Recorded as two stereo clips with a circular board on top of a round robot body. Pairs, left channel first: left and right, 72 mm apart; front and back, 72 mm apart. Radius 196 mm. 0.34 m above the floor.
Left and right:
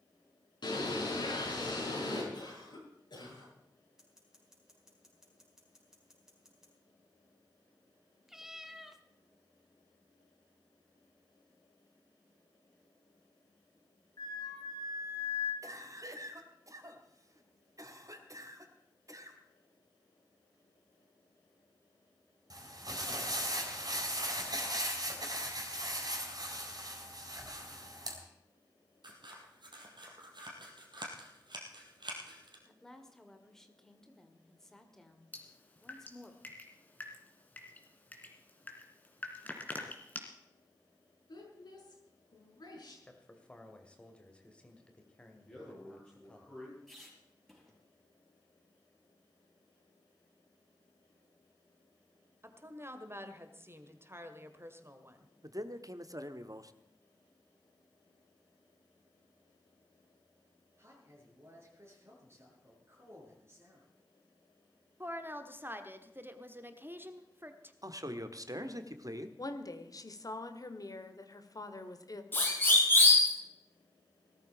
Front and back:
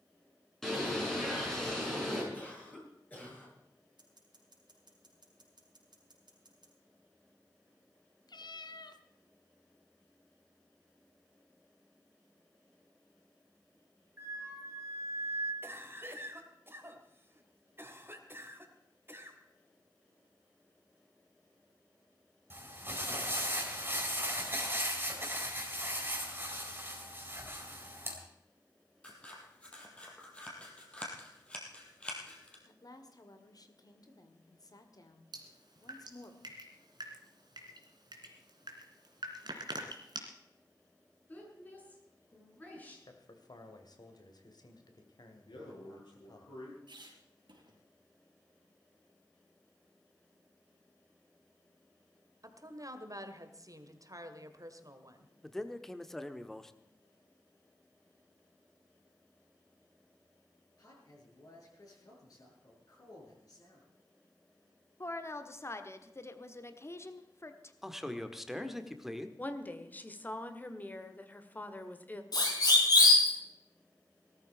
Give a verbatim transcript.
At last, however, she came to them and sat down once more. Goodness gracious! Except for faraway soldiers who seemed to be carrying the other words were great. Up till now, the matter had seemed entirely a personal one. But then there came a sudden revulsion. Hot as he was, Chris felt himself grow cold at the sound. Coronel decided that it was an occasion for t- I'll show you upstairs, if you please. One day, she saw in her mirror that her father was ill.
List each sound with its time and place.
0.6 s a bird: 85° left, 6 m
2.3 s a cough: 70° left, 9.5 m
4.0 s scissors: 175° right, 4.5 m
8.3 s a cat meowing: 5° right, 1.1 m
14.2 s a flute: 125° left, 4 m
15.6 s a cough: 125° right, 3 m
22.5 s crumpling: 120° right, 4 m
29.0 s scissors: 75° right, 3 m
32.7 s a woman speaking: 5° left, 2.5 m
35.3 s dripping: 160° left, 2 m
41.3 s a woman speaking: 70° left, 6.5 m
43.1 s a man speaking: 15° left, 2.5 m
45.5 s a man speaking: 15° left, 8 m
46.9 s a squeak: straight behind, 4.5 m
52.4 s a woman speaking: 145° right, 1.9 m
55.4 s a man speaking: 85° right, 1.3 m
60.8 s a man speaking: 35° right, 7.5 m
65.0 s a woman speaking: 40° right, 1.6 m
67.8 s a man speaking: 95° right, 1.6 m
69.4 s a woman speaking: 65° left, 1.8 m
72.3 s a siren: 25° left, 6.5 m